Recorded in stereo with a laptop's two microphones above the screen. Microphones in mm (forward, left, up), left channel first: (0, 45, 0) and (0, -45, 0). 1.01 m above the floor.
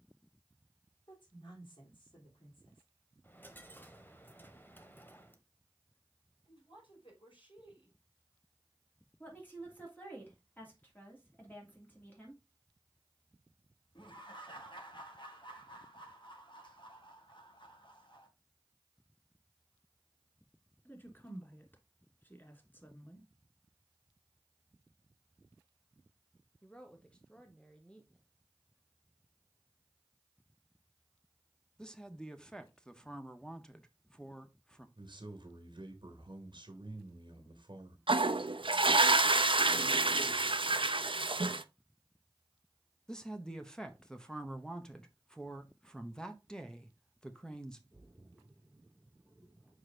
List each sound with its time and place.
1.1 s a woman speaking: 70° left (ahead or behind), 3 m; by 2.9 s 80° left, 3 m
3.2 s a dropped coin: 25° left (ahead or behind), 0.9 m
6.5 s a woman speaking: 70° left (ahead or behind), 5 m
9.2 s a woman speaking: 20° left (ahead or behind), 2.5 m
13.9 s laughter: 65° left (ahead or behind), 2 m
20.9 s a woman speaking: 25° left (ahead or behind), 2.5 m
26.6 s a woman speaking: 10° left (ahead or behind), 0.8 m
31.8 s a woman speaking: 10° left (ahead or behind), 1.1 m
35.0 s a man speaking: 65° right (ahead or behind), 1.9 m
38.1 s a toilet flushing: 80° right, 0.6 m
43.1 s a woman speaking: 10° left (ahead or behind), 0.6 m
47.9 s a splash: centre (ahead or behind), 1.7 m